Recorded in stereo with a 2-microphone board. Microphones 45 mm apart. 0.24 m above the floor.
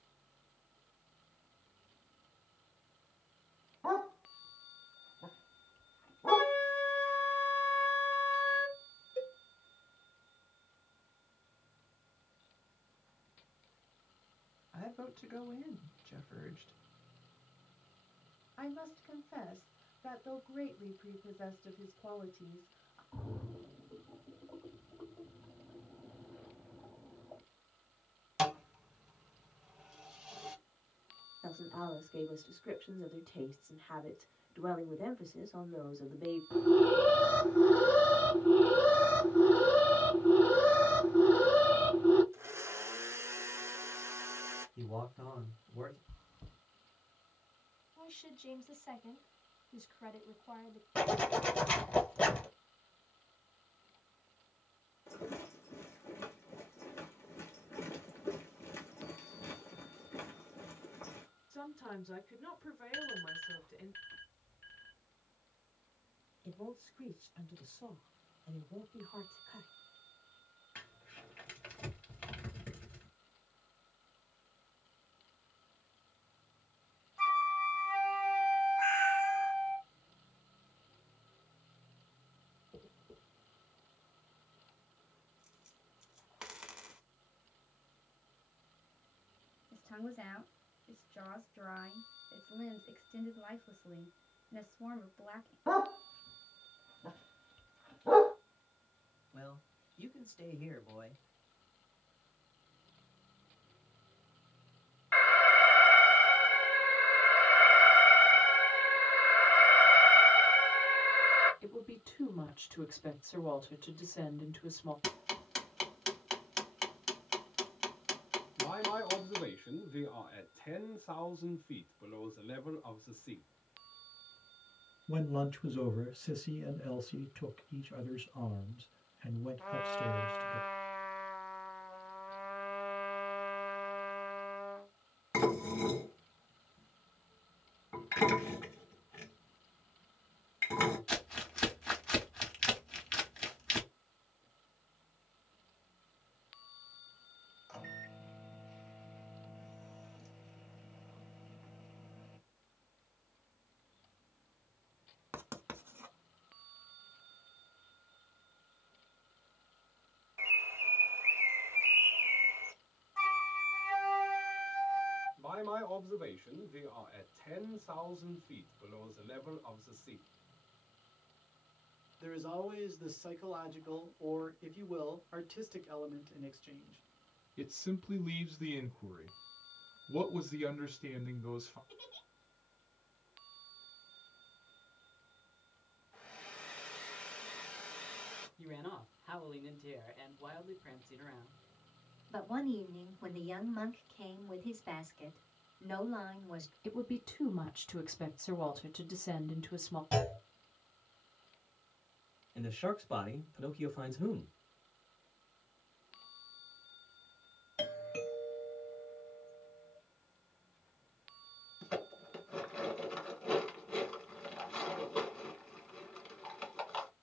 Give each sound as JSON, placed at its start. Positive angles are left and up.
{"t": 3.8, "sound": "a dog barking", "side_deg": 0, "distance_m": 0.9}
{"t": 6.3, "sound": "a flute", "side_deg": 30, "distance_m": 1.9}
{"t": 9.2, "sound": "a cowbell", "side_deg": 40, "distance_m": 0.6}
{"t": 14.7, "sound": "a woman speaking", "side_deg": 20, "distance_m": 1.1}
{"t": 18.6, "sound": "a woman speaking", "side_deg": 30, "distance_m": 1.8}
{"t": 23.1, "sound": "a splash", "side_deg": 10, "distance_m": 1.7}
{"t": 28.4, "sound": "a thud", "side_deg": -10, "distance_m": 0.7}
{"t": 31.4, "sound": "a woman speaking", "side_deg": 10, "distance_m": 1.4}
{"t": 36.5, "sound": "an alarm", "side_deg": 40, "distance_m": 1.5}
{"t": 42.3, "sound": "a blender", "side_deg": -85, "distance_m": 0.5}
{"t": 44.8, "sound": "a man speaking", "side_deg": -10, "distance_m": 1.5}
{"t": 46.1, "sound": "chewing", "side_deg": 35, "distance_m": 1.9}
{"t": 48.0, "sound": "a woman speaking", "side_deg": 20, "distance_m": 1.7}
{"t": 51.0, "sound": "a zipper", "side_deg": 30, "distance_m": 1.3}
{"t": 55.1, "sound": "a rattle", "side_deg": 75, "distance_m": 1.1}
{"t": 61.5, "sound": "a woman speaking", "side_deg": 10, "distance_m": 1.8}
{"t": 62.9, "sound": "an alarm", "side_deg": 40, "distance_m": 1.6}
{"t": 66.4, "sound": "a woman speaking", "side_deg": 30, "distance_m": 1.2}
{"t": 70.8, "sound": "crumpling", "side_deg": 30, "distance_m": 1.7}
{"t": 77.2, "sound": "a flute", "side_deg": 0, "distance_m": 1.1}
{"t": 78.8, "sound": "a cat meowing", "side_deg": 60, "distance_m": 1.6}
{"t": 82.7, "sound": "a dropped coin", "side_deg": -15, "distance_m": 0.7}
{"t": 89.7, "sound": "a woman speaking", "side_deg": 20, "distance_m": 1.0}
{"t": 95.7, "sound": "a dog barking", "side_deg": -5, "distance_m": 0.9}
{"t": 99.3, "sound": "a man speaking", "side_deg": 35, "distance_m": 1.1}
{"t": 105.1, "sound": "an alarm", "side_deg": 50, "distance_m": 1.4}
{"t": 111.6, "sound": "a woman speaking", "side_deg": 45, "distance_m": 1.6}
{"t": 115.0, "sound": "ticking", "side_deg": 5, "distance_m": 1.0}
{"t": 118.6, "sound": "a man speaking", "side_deg": 35, "distance_m": 1.1}
{"t": 125.1, "sound": "a man speaking", "side_deg": 15, "distance_m": 2.0}
{"t": 129.6, "sound": "a trumpet", "side_deg": 15, "distance_m": 0.6}
{"t": 135.3, "sound": "dishes clattering", "side_deg": 65, "distance_m": 1.7}
{"t": 141.1, "sound": "crumpling", "side_deg": 15, "distance_m": 1.1}
{"t": 147.7, "sound": "a microwave", "side_deg": 5, "distance_m": 0.7}
{"t": 155.3, "sound": "writing", "side_deg": -55, "distance_m": 0.5}
{"t": 160.4, "sound": "a bird", "side_deg": -75, "distance_m": 0.5}
{"t": 163.2, "sound": "a flute", "side_deg": 10, "distance_m": 1.2}
{"t": 165.4, "sound": "a man speaking", "side_deg": -15, "distance_m": 0.9}
{"t": 172.2, "sound": "a man speaking", "side_deg": -20, "distance_m": 1.0}
{"t": 177.6, "sound": "a man speaking", "side_deg": -15, "distance_m": 1.4}
{"t": 181.9, "sound": "a giggle", "side_deg": 50, "distance_m": 1.0}
{"t": 186.1, "sound": "a hair dryer", "side_deg": 25, "distance_m": 0.7}
{"t": 188.6, "sound": "a man speaking", "side_deg": 15, "distance_m": 1.9}
{"t": 192.3, "sound": "a woman speaking", "side_deg": 10, "distance_m": 1.2}
{"t": 196.8, "sound": "a woman speaking", "side_deg": 25, "distance_m": 1.6}
{"t": 200.1, "sound": "a clunk", "side_deg": 25, "distance_m": 2.0}
{"t": 202.6, "sound": "a man speaking", "side_deg": 15, "distance_m": 1.3}
{"t": 207.8, "sound": "a doorbell", "side_deg": 25, "distance_m": 1.9}
{"t": 211.8, "sound": "dishes clattering", "side_deg": 20, "distance_m": 1.6}